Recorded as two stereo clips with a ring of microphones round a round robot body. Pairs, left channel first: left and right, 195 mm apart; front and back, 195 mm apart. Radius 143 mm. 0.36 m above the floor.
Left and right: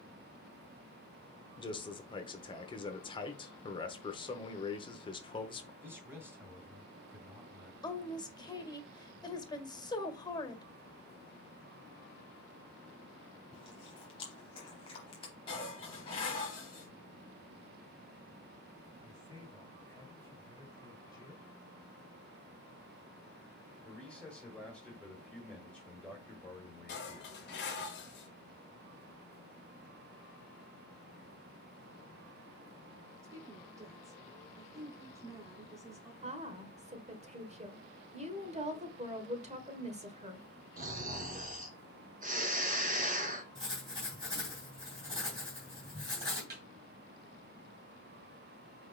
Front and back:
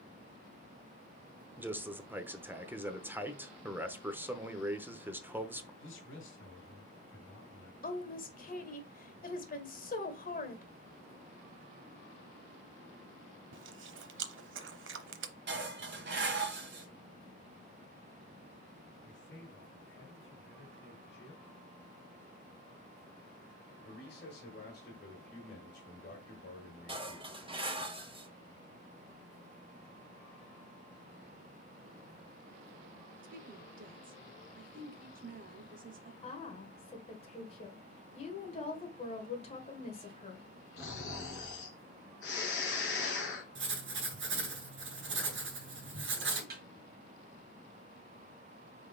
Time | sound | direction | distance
1.6 | a man speaking | 110° left | 0.9 m
5.8 | a man speaking | 10° right | 3 m
7.8 | a woman speaking | 25° left | 1.7 m
13.5 | chewing | 160° left | 0.8 m
15.5 | dishes clattering | 160° left | 1.5 m
19.0 | a man speaking | 25° right | 3 m
23.9 | a man speaking | 5° left | 1.8 m
26.9 | dishes clattering | 120° left | 1.2 m
33.2 | a woman speaking | 160° right | 1.1 m
36.2 | a woman speaking | 50° right | 1.4 m
40.8 | snoring | 45° right | 1.8 m
43.5 | writing | 165° right | 3 m
46.5 | a snare drum | 135° right | 1.7 m